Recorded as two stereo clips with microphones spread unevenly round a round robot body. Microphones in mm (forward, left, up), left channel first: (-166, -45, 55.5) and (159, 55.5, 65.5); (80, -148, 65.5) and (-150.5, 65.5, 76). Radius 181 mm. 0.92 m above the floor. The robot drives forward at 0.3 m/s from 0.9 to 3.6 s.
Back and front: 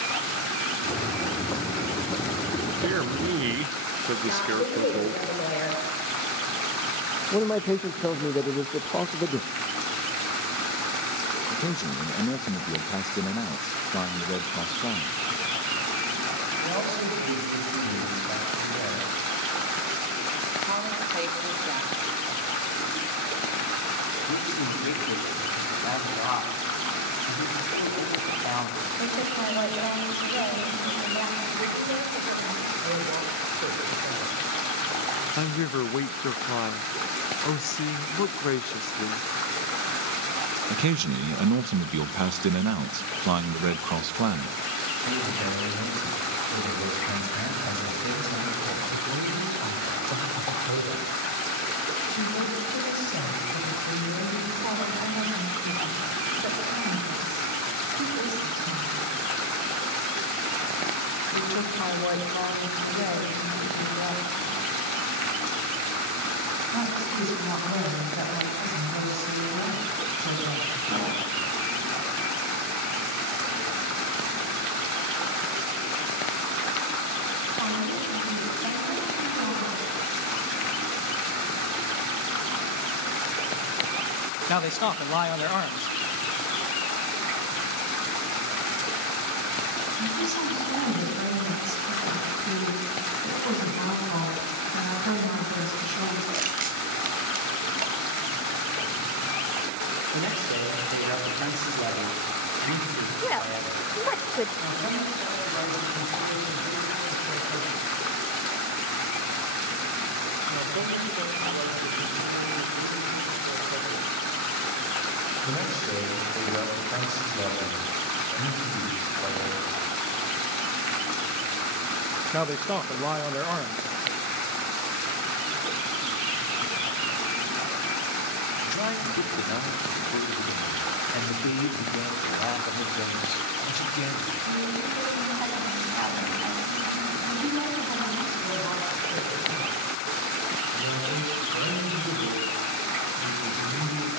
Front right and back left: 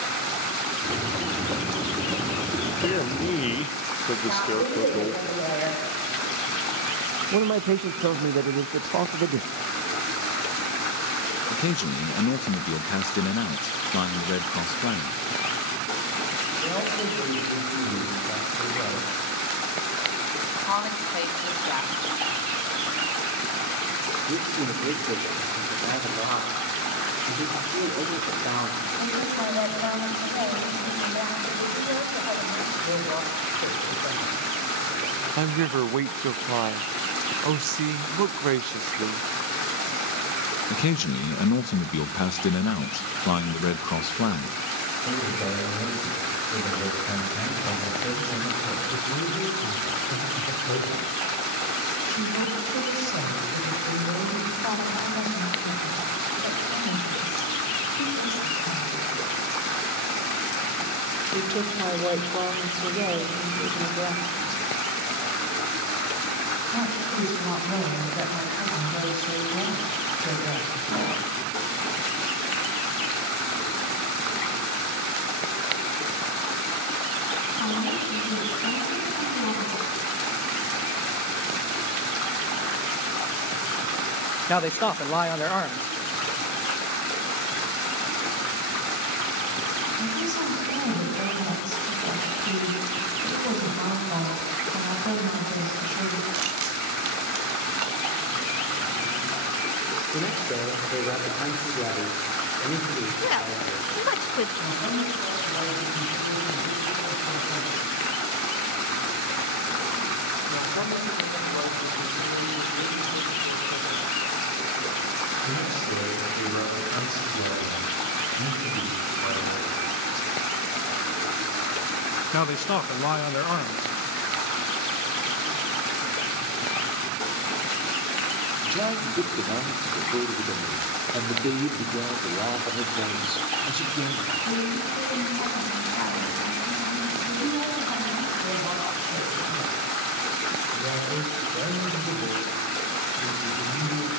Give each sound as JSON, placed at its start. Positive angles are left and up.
{"t": 2.8, "sound": "a man speaking", "azimuth_deg": 5, "distance_m": 1.1}
{"t": 4.2, "sound": "a woman speaking", "azimuth_deg": 135, "distance_m": 4.5}
{"t": 7.3, "sound": "a man speaking", "azimuth_deg": 115, "distance_m": 0.5}
{"t": 11.5, "sound": "a man speaking", "azimuth_deg": -85, "distance_m": 0.6}
{"t": 16.6, "sound": "a man speaking", "azimuth_deg": 35, "distance_m": 5.5}
{"t": 20.7, "sound": "a woman speaking", "azimuth_deg": -50, "distance_m": 2.0}
{"t": 24.3, "sound": "a man speaking", "azimuth_deg": -170, "distance_m": 3.0}
{"t": 29.0, "sound": "a woman speaking", "azimuth_deg": -10, "distance_m": 5.5}
{"t": 31.6, "sound": "a woman speaking", "azimuth_deg": -35, "distance_m": 3.5}
{"t": 35.4, "sound": "a man speaking", "azimuth_deg": 155, "distance_m": 0.5}
{"t": 40.7, "sound": "a man speaking", "azimuth_deg": -15, "distance_m": 0.6}
{"t": 45.0, "sound": "a man speaking", "azimuth_deg": 45, "distance_m": 4.5}
{"t": 48.9, "sound": "a man speaking", "azimuth_deg": 10, "distance_m": 3.5}
{"t": 52.1, "sound": "a woman speaking", "azimuth_deg": 160, "distance_m": 6.0}
{"t": 54.6, "sound": "a woman speaking", "azimuth_deg": -10, "distance_m": 3.0}
{"t": 61.3, "sound": "a woman speaking", "azimuth_deg": -150, "distance_m": 3.0}
{"t": 66.7, "sound": "a woman speaking", "azimuth_deg": 50, "distance_m": 7.0}
{"t": 70.9, "sound": "writing", "azimuth_deg": 85, "distance_m": 9.0}
{"t": 77.6, "sound": "a woman speaking", "azimuth_deg": 15, "distance_m": 9.5}
{"t": 84.5, "sound": "a man speaking", "azimuth_deg": -125, "distance_m": 0.8}
{"t": 90.0, "sound": "a woman speaking", "azimuth_deg": 70, "distance_m": 6.0}
{"t": 96.3, "sound": "crushing", "azimuth_deg": 85, "distance_m": 0.8}
{"t": 100.1, "sound": "a man speaking", "azimuth_deg": 40, "distance_m": 2.5}
{"t": 103.2, "sound": "a woman speaking", "azimuth_deg": -80, "distance_m": 1.0}
{"t": 104.6, "sound": "a man speaking", "azimuth_deg": 30, "distance_m": 9.5}
{"t": 110.5, "sound": "a man speaking", "azimuth_deg": -10, "distance_m": 4.0}
{"t": 115.4, "sound": "a man speaking", "azimuth_deg": 100, "distance_m": 7.0}
{"t": 122.3, "sound": "a man speaking", "azimuth_deg": -70, "distance_m": 0.7}
{"t": 128.6, "sound": "a man speaking", "azimuth_deg": -150, "distance_m": 2.0}
{"t": 134.4, "sound": "a woman speaking", "azimuth_deg": 15, "distance_m": 9.5}
{"t": 137.2, "sound": "a woman speaking", "azimuth_deg": 60, "distance_m": 9.0}
{"t": 140.7, "sound": "a man speaking", "azimuth_deg": 65, "distance_m": 4.5}